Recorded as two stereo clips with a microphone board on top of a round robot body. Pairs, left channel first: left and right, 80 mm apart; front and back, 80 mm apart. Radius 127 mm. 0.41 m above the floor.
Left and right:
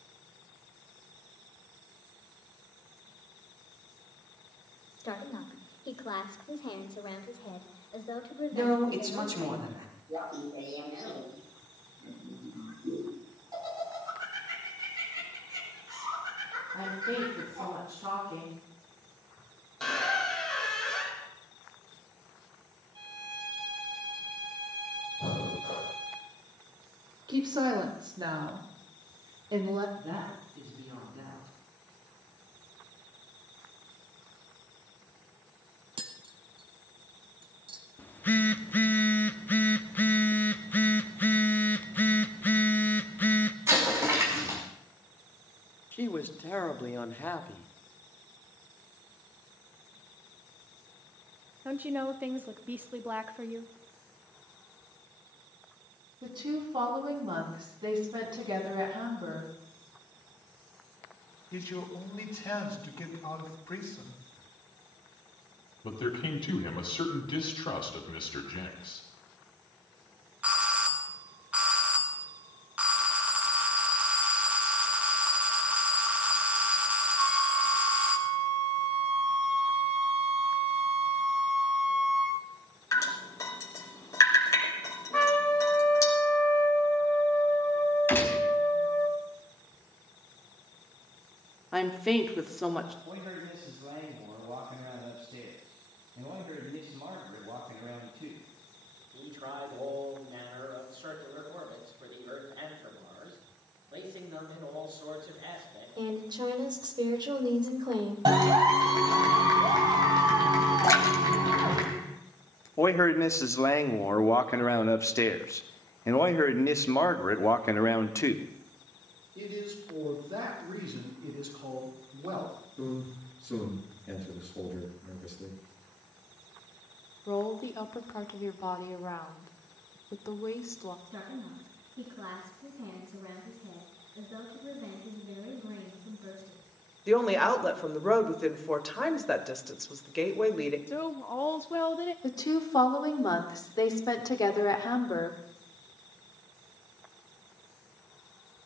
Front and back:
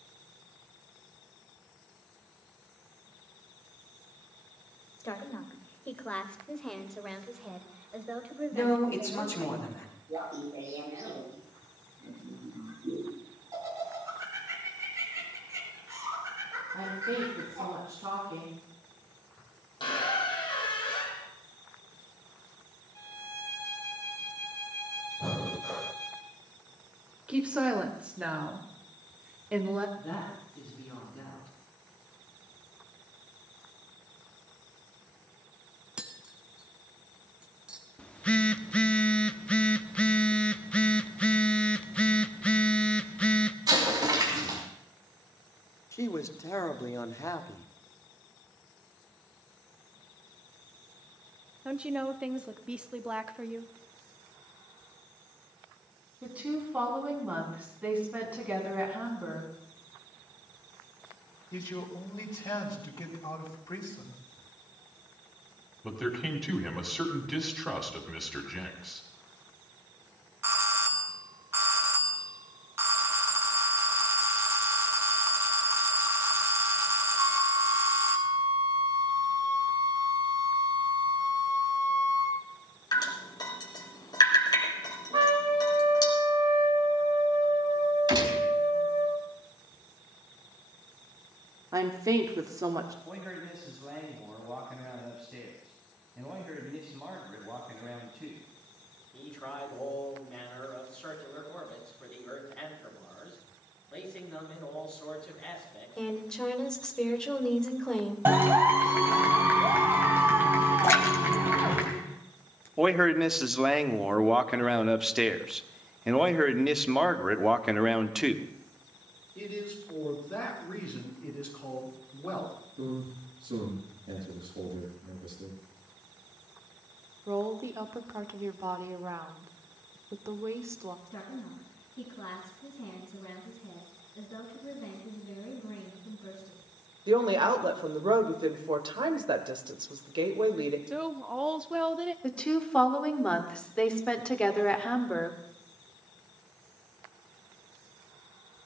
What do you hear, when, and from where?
5.0 s a woman speaking: 50° left, 1.9 m; by 9.5 s 120° left, 2.5 m
8.5 s a man speaking: 55° right, 5 m
10.1 s laughter: 130° right, 9.5 m
16.7 s a woman speaking: 135° right, 5 m
19.8 s a squeak: 5° left, 2.5 m
22.9 s a violin: 60° right, 2 m
25.2 s breathing: 90° left, 1.0 m
27.3 s a woman speaking: 105° right, 1.6 m
30.0 s a woman speaking: 75° right, 5.5 m
36.0 s tapping: 100° right, 0.6 m
38.0 s a phone buzzing: 60° left, 0.9 m
43.7 s an explosion: 145° right, 5.5 m
45.9 s a man speaking: 35° left, 1.5 m
51.6 s a woman speaking: 120° right, 1.1 m
56.2 s a woman speaking: 110° right, 5.5 m
61.5 s a man speaking: 35° left, 3.5 m
65.8 s a man speaking: 85° left, 2.5 m
70.4 s a doorbell: 150° right, 2.5 m
77.2 s a flute: 165° right, 4 m
82.9 s dripping: 40° left, 2.5 m
85.1 s a trumpet: 170° left, 3.5 m
88.1 s a gunshot: 155° left, 4.5 m
91.7 s a woman speaking: 175° right, 1.5 m
93.0 s a man speaking: 95° right, 3 m
99.1 s a man speaking: 80° right, 6 m
106.0 s a woman speaking: 80° right, 2.5 m
108.2 s a clap: 115° right, 3 m
110.8 s a splash: 55° left, 1.8 m
112.8 s a man speaking: 95° left, 1.2 m
119.3 s a man speaking: 75° right, 7 m
122.8 s a man speaking: 175° right, 7.5 m
127.3 s a woman speaking: 135° left, 1.4 m
131.1 s a woman speaking: 55° right, 6 m
137.1 s a woman speaking: straight behind, 1.8 m
140.9 s a woman speaking: 110° left, 0.8 m
142.2 s a woman speaking: 75° left, 1.9 m